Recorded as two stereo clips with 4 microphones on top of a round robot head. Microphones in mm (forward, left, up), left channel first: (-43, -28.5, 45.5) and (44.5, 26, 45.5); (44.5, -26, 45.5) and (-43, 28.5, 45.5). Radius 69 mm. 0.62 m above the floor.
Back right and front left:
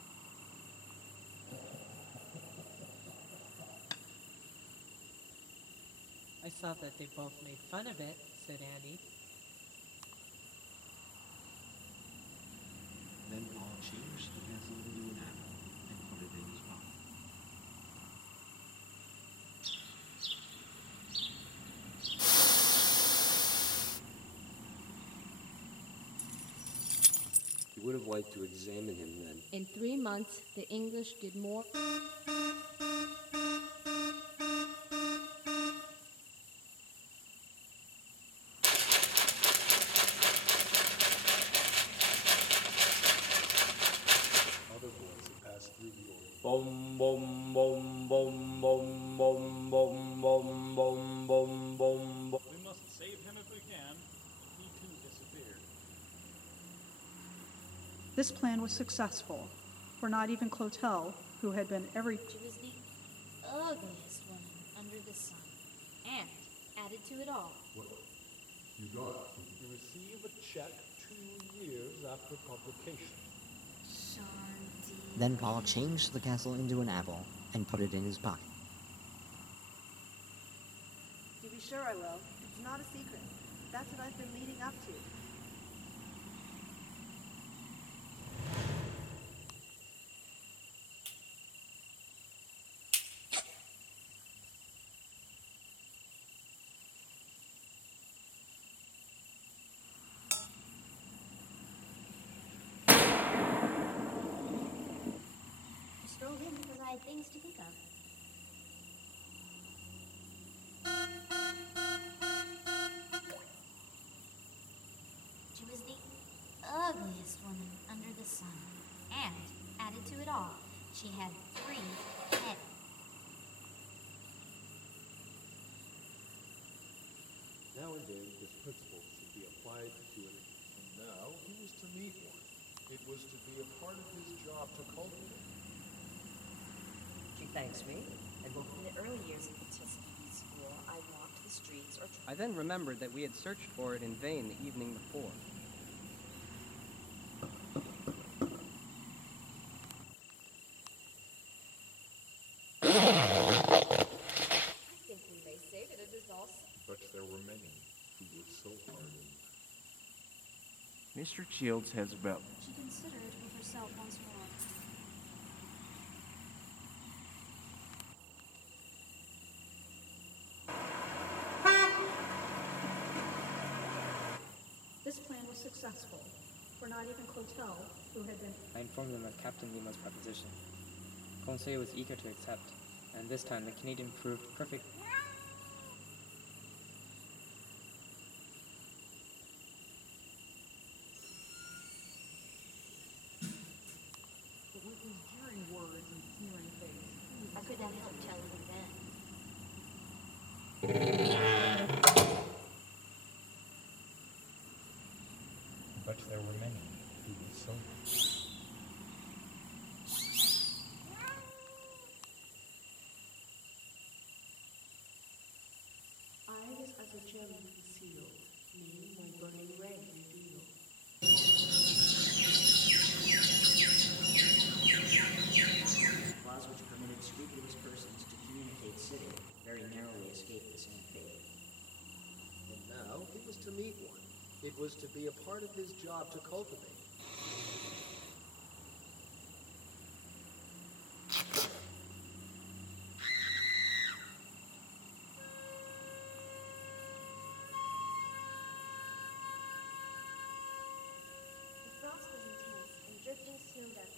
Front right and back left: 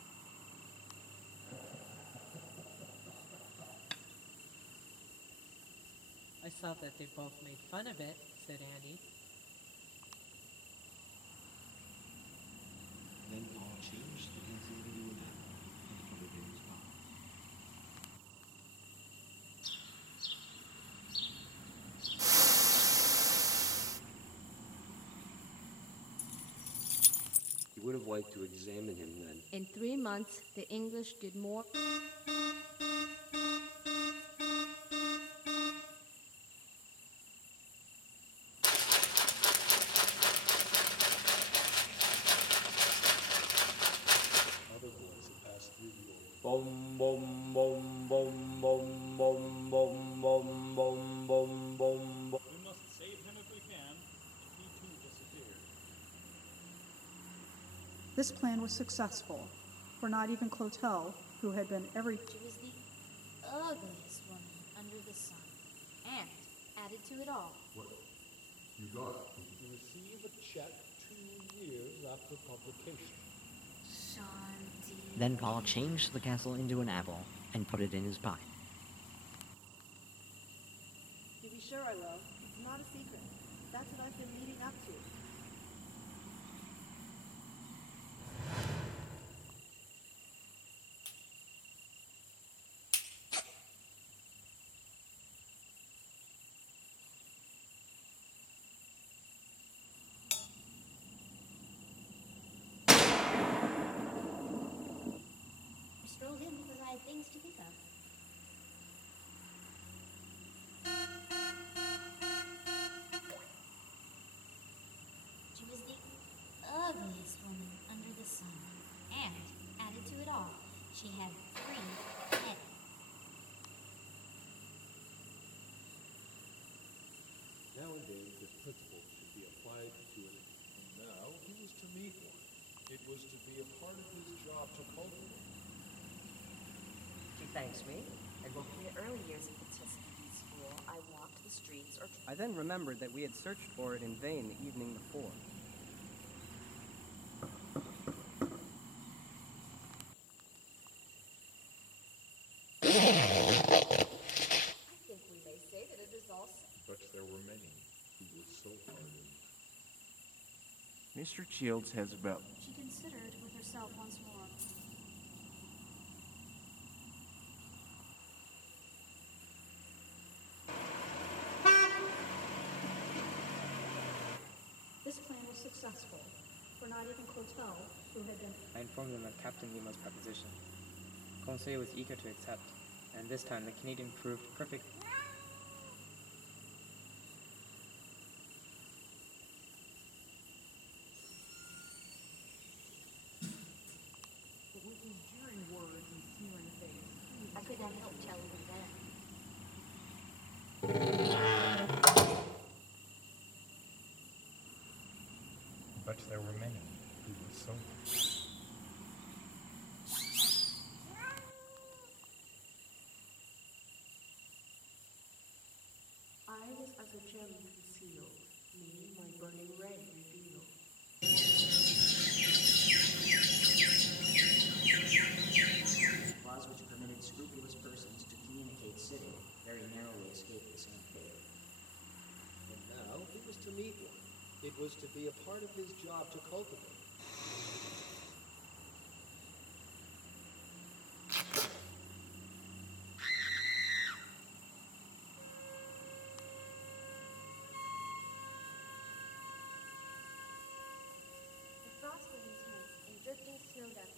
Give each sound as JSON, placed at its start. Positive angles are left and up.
{"t": 1.4, "sound": "laughter", "azimuth_deg": 65, "distance_m": 6.0}
{"t": 3.9, "sound": "tapping", "azimuth_deg": -110, "distance_m": 1.0}
{"t": 6.4, "sound": "a woman speaking", "azimuth_deg": -5, "distance_m": 1.3}
{"t": 13.2, "sound": "a man speaking", "azimuth_deg": -10, "distance_m": 5.5}
{"t": 19.6, "sound": "a bird", "azimuth_deg": 10, "distance_m": 1.9}
{"t": 22.2, "sound": "frying", "azimuth_deg": -170, "distance_m": 0.5}
{"t": 26.2, "sound": "keys jangling", "azimuth_deg": -50, "distance_m": 0.5}
{"t": 27.8, "sound": "a man speaking", "azimuth_deg": 70, "distance_m": 1.3}
{"t": 29.5, "sound": "a woman speaking", "azimuth_deg": 45, "distance_m": 0.8}
{"t": 31.7, "sound": "an alarm", "azimuth_deg": -25, "distance_m": 5.5}
{"t": 38.6, "sound": "a rattle", "azimuth_deg": 15, "distance_m": 2.0}
{"t": 44.7, "sound": "a man speaking", "azimuth_deg": -25, "distance_m": 3.5}
{"t": 46.4, "sound": "singing", "azimuth_deg": -90, "distance_m": 0.6}
{"t": 52.5, "sound": "a man speaking", "azimuth_deg": -10, "distance_m": 2.0}
{"t": 58.2, "sound": "a woman speaking", "azimuth_deg": 110, "distance_m": 0.8}
{"t": 62.3, "sound": "a woman speaking", "azimuth_deg": 15, "distance_m": 1.9}
{"t": 67.7, "sound": "a man speaking", "azimuth_deg": 40, "distance_m": 8.0}
{"t": 69.6, "sound": "a man speaking", "azimuth_deg": -50, "distance_m": 2.5}
{"t": 73.8, "sound": "a woman speaking", "azimuth_deg": 60, "distance_m": 5.5}
{"t": 75.2, "sound": "a man speaking", "azimuth_deg": 35, "distance_m": 0.6}
{"t": 81.4, "sound": "a woman speaking", "azimuth_deg": -55, "distance_m": 1.7}
{"t": 88.2, "sound": "a whoosh", "azimuth_deg": 60, "distance_m": 3.0}
{"t": 91.0, "sound": "a clap", "azimuth_deg": 15, "distance_m": 2.0}
{"t": 93.3, "sound": "tearing paper", "azimuth_deg": 5, "distance_m": 1.4}
{"t": 100.3, "sound": "a bell", "azimuth_deg": -35, "distance_m": 0.7}
{"t": 102.9, "sound": "a gunshot", "azimuth_deg": 75, "distance_m": 0.7}
{"t": 106.0, "sound": "a woman speaking", "azimuth_deg": 0, "distance_m": 3.5}
{"t": 110.8, "sound": "an alarm", "azimuth_deg": -15, "distance_m": 3.5}
{"t": 113.3, "sound": "dripping", "azimuth_deg": 90, "distance_m": 1.5}
{"t": 115.5, "sound": "a woman speaking", "azimuth_deg": -55, "distance_m": 3.0}
{"t": 121.5, "sound": "a sliding door", "azimuth_deg": 45, "distance_m": 1.9}
{"t": 127.7, "sound": "a man speaking", "azimuth_deg": -20, "distance_m": 1.8}
{"t": 130.8, "sound": "a man speaking", "azimuth_deg": -20, "distance_m": 2.5}
{"t": 137.4, "sound": "a man speaking", "azimuth_deg": 45, "distance_m": 3.5}
{"t": 138.8, "sound": "a woman speaking", "azimuth_deg": 40, "distance_m": 2.0}
{"t": 142.3, "sound": "a man speaking", "azimuth_deg": 105, "distance_m": 0.6}
{"t": 147.4, "sound": "knocking", "azimuth_deg": 75, "distance_m": 3.0}
{"t": 152.8, "sound": "a zipper", "azimuth_deg": -40, "distance_m": 0.5}
{"t": 154.9, "sound": "a woman speaking", "azimuth_deg": 20, "distance_m": 3.0}
{"t": 156.8, "sound": "a man speaking", "azimuth_deg": -15, "distance_m": 2.5}
{"t": 158.9, "sound": "a snare drum", "azimuth_deg": 35, "distance_m": 6.0}
{"t": 161.2, "sound": "a man speaking", "azimuth_deg": 95, "distance_m": 0.6}
{"t": 162.6, "sound": "a woman speaking", "azimuth_deg": 80, "distance_m": 2.0}
{"t": 164.6, "sound": "keys jangling", "azimuth_deg": -15, "distance_m": 7.5}
{"t": 170.7, "sound": "a car horn", "azimuth_deg": -40, "distance_m": 2.5}
{"t": 175.1, "sound": "a woman speaking", "azimuth_deg": 0, "distance_m": 2.5}
{"t": 178.7, "sound": "a man speaking", "azimuth_deg": -160, "distance_m": 0.9}
{"t": 184.9, "sound": "a cat meowing", "azimuth_deg": -175, "distance_m": 1.1}
{"t": 191.1, "sound": "a squeak", "azimuth_deg": 5, "distance_m": 6.0}
{"t": 194.7, "sound": "a woman speaking", "azimuth_deg": -10, "distance_m": 2.5}
{"t": 197.6, "sound": "a woman speaking", "azimuth_deg": 30, "distance_m": 4.0}
{"t": 200.8, "sound": "a door slam", "azimuth_deg": 15, "distance_m": 1.7}
{"t": 205.9, "sound": "a man speaking", "azimuth_deg": 60, "distance_m": 3.5}
{"t": 208.1, "sound": "a siren", "azimuth_deg": 60, "distance_m": 8.5}
{"t": 211.0, "sound": "a cat meowing", "azimuth_deg": 80, "distance_m": 1.0}
{"t": 216.5, "sound": "a woman speaking", "azimuth_deg": 40, "distance_m": 7.0}
{"t": 221.2, "sound": "a bird", "azimuth_deg": -20, "distance_m": 1.8}
{"t": 226.4, "sound": "a man speaking", "azimuth_deg": 25, "distance_m": 9.5}
{"t": 232.7, "sound": "a man speaking", "azimuth_deg": -10, "distance_m": 2.5}
{"t": 237.2, "sound": "snoring", "azimuth_deg": 15, "distance_m": 1.2}
{"t": 241.3, "sound": "tape being pulled", "azimuth_deg": 80, "distance_m": 2.5}
{"t": 243.2, "sound": "a scream", "azimuth_deg": 60, "distance_m": 3.0}
{"t": 245.4, "sound": "a flute", "azimuth_deg": -5, "distance_m": 4.5}
{"t": 251.8, "sound": "a woman speaking", "azimuth_deg": 35, "distance_m": 3.5}